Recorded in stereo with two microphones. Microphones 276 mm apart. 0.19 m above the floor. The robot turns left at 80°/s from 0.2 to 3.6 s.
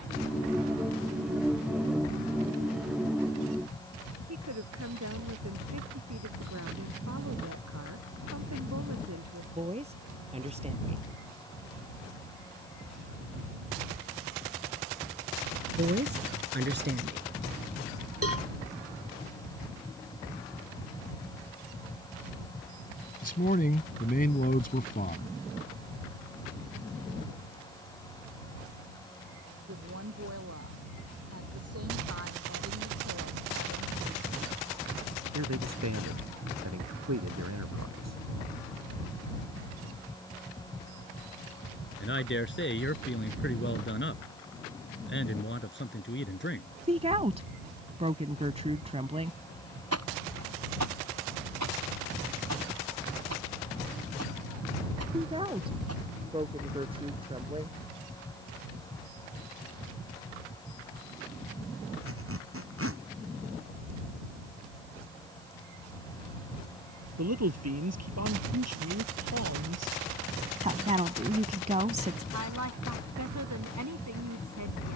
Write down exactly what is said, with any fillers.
He could have come down within fifty feet of the ground and followed that car, pumping bullets into it. Boys, understand me. Boys, understand me. This morning, the main loads were fought. With one boy lost. At the same time, your biggest danger is having completed your enterprise. And I dare say you're feeling pretty well done up, and in want of something to eat and drink. Speak out, broke in Gertrude, trembling. Speak out, broke in Gertrude, trembling. The little fiends keep on pinching me with tongs. That, that'll do. You can go. Sit. I like that better than anything you've said yet.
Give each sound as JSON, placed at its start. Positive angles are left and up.
{"t": 4.3, "sound": "a woman speaking", "side_deg": -70}
{"t": 9.5, "sound": "a woman speaking", "side_deg": -25}
{"t": 15.8, "sound": "a woman speaking", "side_deg": -40}
{"t": 18.2, "sound": "a cowbell", "side_deg": -55}
{"t": 23.2, "sound": "a man speaking", "side_deg": 35}
{"t": 29.7, "sound": "a woman speaking", "side_deg": -60}
{"t": 35.4, "sound": "a man speaking", "side_deg": -70}
{"t": 42.0, "sound": "a man speaking", "side_deg": 45}
{"t": 46.9, "sound": "a woman speaking", "side_deg": -25}
{"t": 49.9, "sound": "footsteps", "side_deg": -60}
{"t": 55.1, "sound": "a woman speaking", "side_deg": -20}
{"t": 62.0, "sound": "a zipper", "side_deg": -55}
{"t": 67.2, "sound": "a man speaking", "side_deg": -70}
{"t": 70.6, "sound": "a woman speaking", "side_deg": -25}
{"t": 72.3, "sound": "a woman speaking", "side_deg": -85}